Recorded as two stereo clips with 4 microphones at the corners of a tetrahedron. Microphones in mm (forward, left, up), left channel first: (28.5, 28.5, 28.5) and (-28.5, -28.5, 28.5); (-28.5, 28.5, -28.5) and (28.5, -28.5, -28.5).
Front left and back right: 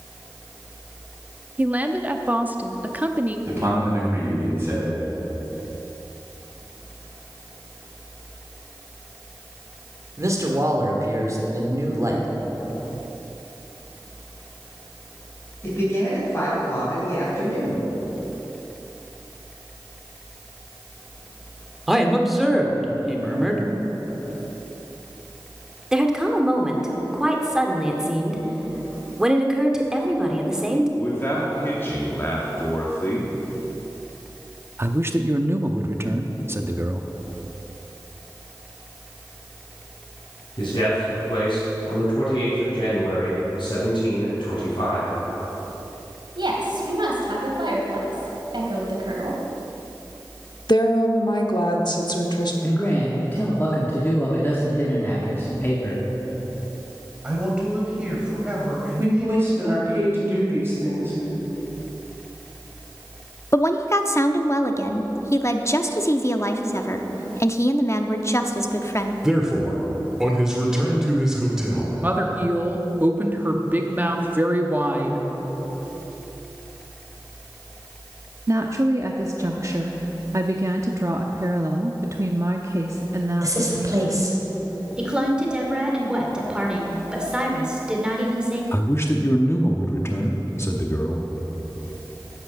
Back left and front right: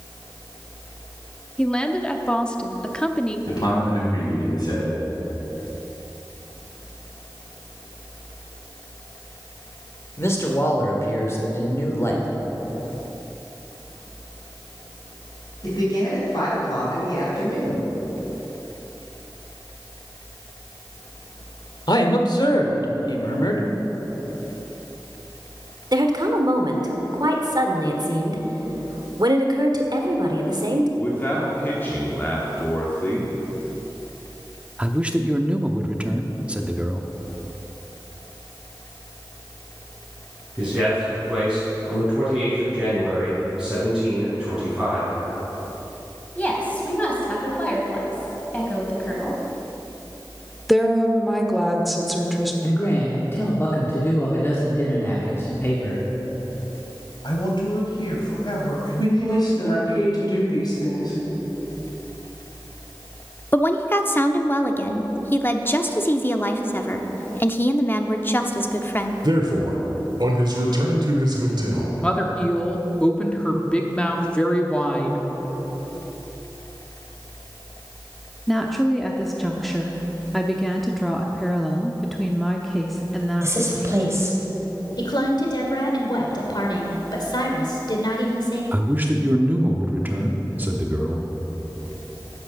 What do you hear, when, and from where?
1.6 s a woman speaking: 165° right, 0.7 m
3.5 s a man speaking: 165° left, 4.5 m
10.2 s a man speaking: 175° right, 2 m
15.6 s a man speaking: 100° left, 4.5 m
21.9 s a man speaking: 140° left, 1.6 m
25.9 s a woman speaking: 55° right, 1.6 m
31.0 s a man speaking: 90° left, 1.5 m
34.8 s a man speaking: 110° right, 0.7 m
40.6 s a man speaking: 45° left, 4.5 m
46.4 s a woman speaking: 150° right, 3 m
50.7 s a woman speaking: 45° left, 1.2 m
52.6 s a man speaking: 95° left, 1.6 m
57.2 s a man speaking: 145° left, 3 m
59.0 s a woman speaking: 165° left, 4 m
63.5 s a woman speaking: 85° left, 0.7 m
69.2 s a man speaking: 55° right, 1.5 m
72.0 s a woman speaking: 165° right, 0.9 m
78.5 s a woman speaking: 135° right, 0.7 m
83.4 s a woman speaking: 95° right, 2.5 m
85.0 s a woman speaking: 145° left, 2.0 m
88.7 s a man speaking: 5° left, 0.8 m